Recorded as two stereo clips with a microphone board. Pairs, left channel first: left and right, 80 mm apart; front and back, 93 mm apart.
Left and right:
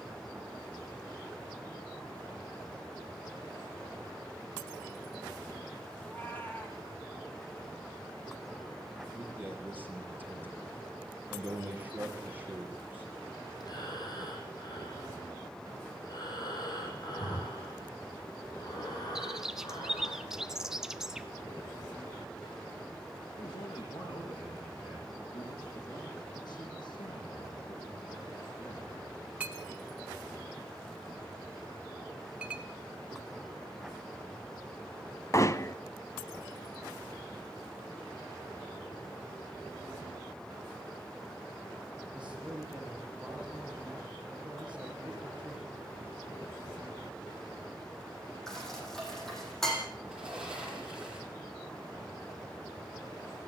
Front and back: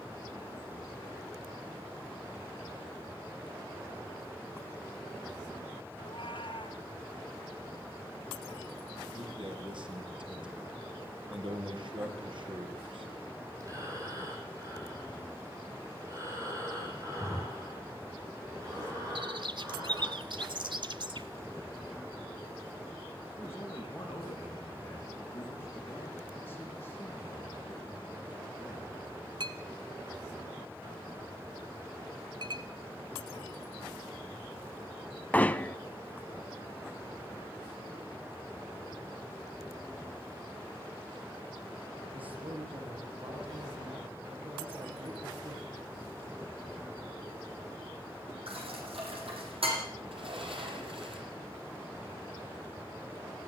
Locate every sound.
6.0 s a cat meowing: 25° left, 2.5 m
9.1 s a man speaking: 155° right, 5 m
13.6 s breathing: 125° left, 6.5 m
19.1 s a bird: 170° right, 0.9 m
23.4 s a man speaking: 70° left, 8 m
29.4 s a clink: 160° right, 1.8 m
35.3 s hammering: 65° left, 0.7 m
42.1 s a man speaking: 165° right, 9 m
48.5 s dishes clattering: 175° left, 6.5 m
50.0 s a sliding door: 170° right, 6.5 m